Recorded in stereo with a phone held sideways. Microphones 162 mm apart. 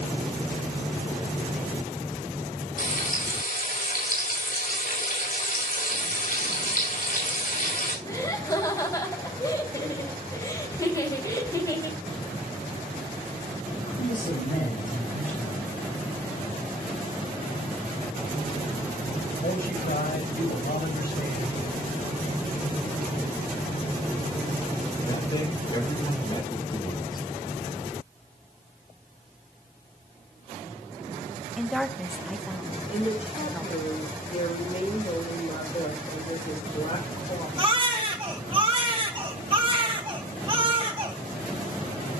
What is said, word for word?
Suppose she cried, you were all understand. That day, everyone met with feelings. In darkness, I found him. In the shadow, there remained only my boyfriend with his black cloth.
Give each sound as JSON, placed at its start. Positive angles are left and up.
{"t": 2.8, "sound": "frying", "side_deg": 65, "distance_m": 4.5}
{"t": 8.1, "sound": "laughter", "side_deg": 20, "distance_m": 3.5}
{"t": 13.8, "sound": "a man speaking", "side_deg": 60, "distance_m": 5.0}
{"t": 19.4, "sound": "a man speaking", "side_deg": 75, "distance_m": 5.5}
{"t": 25.1, "sound": "a man speaking", "side_deg": 30, "distance_m": 4.0}
{"t": 31.6, "sound": "a woman speaking", "side_deg": 0, "distance_m": 1.1}
{"t": 32.9, "sound": "a woman speaking", "side_deg": 40, "distance_m": 4.5}
{"t": 37.6, "sound": "a baby crying", "side_deg": -35, "distance_m": 1.8}